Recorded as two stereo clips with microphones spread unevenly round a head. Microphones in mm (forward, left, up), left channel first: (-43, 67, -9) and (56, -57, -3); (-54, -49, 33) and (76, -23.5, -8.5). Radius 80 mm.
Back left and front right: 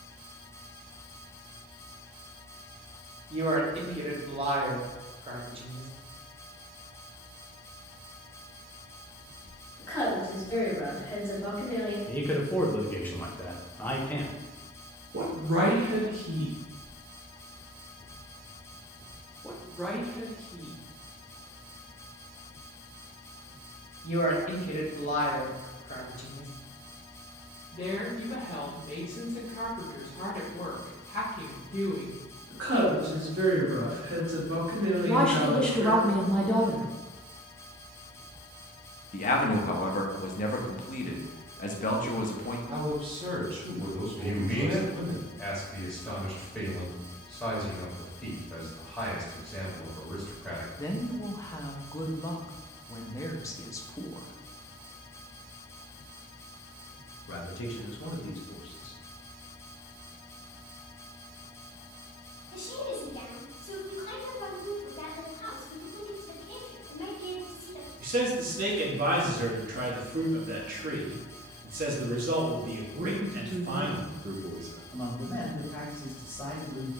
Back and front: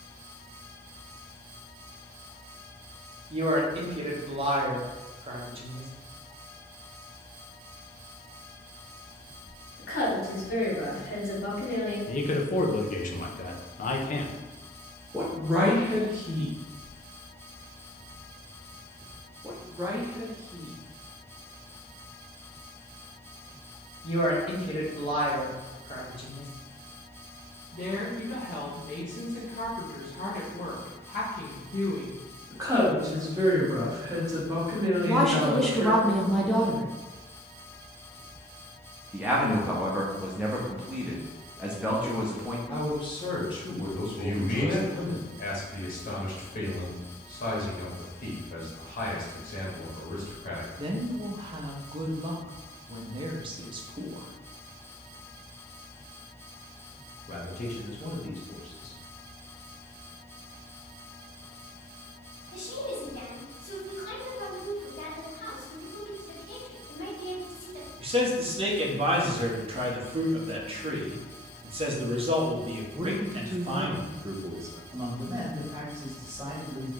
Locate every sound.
3.3 s a man speaking: straight ahead, 1.0 m
9.8 s a woman speaking: 155° right, 1.7 m
12.1 s a man speaking: 160° right, 0.7 m
15.1 s a woman speaking: 60° right, 1.0 m
19.4 s a woman speaking: 45° left, 0.9 m
24.0 s a man speaking: 130° left, 1.1 m
27.7 s a woman speaking: 170° left, 1.1 m
32.5 s a woman speaking: 45° right, 1.7 m
35.1 s a woman speaking: 55° left, 0.6 m
39.1 s a man speaking: 90° left, 0.7 m
42.7 s a man speaking: 110° right, 1.7 m
44.2 s a man speaking: 145° right, 1.5 m
50.7 s a woman speaking: 60° left, 0.6 m
57.3 s a man speaking: 140° left, 1.0 m
62.5 s a woman speaking: 175° right, 1.9 m
68.0 s a man speaking: 20° right, 1.1 m
72.9 s a man speaking: 25° right, 0.6 m
74.9 s a man speaking: 60° left, 1.2 m